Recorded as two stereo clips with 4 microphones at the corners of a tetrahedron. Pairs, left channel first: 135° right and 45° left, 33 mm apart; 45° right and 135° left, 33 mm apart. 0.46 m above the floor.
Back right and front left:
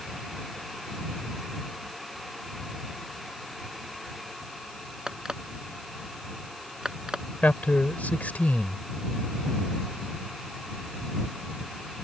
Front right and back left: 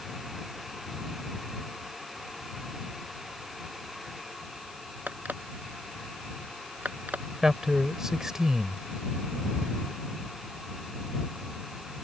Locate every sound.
5.1 s an alarm clock: 115° left
7.4 s a man speaking: 150° right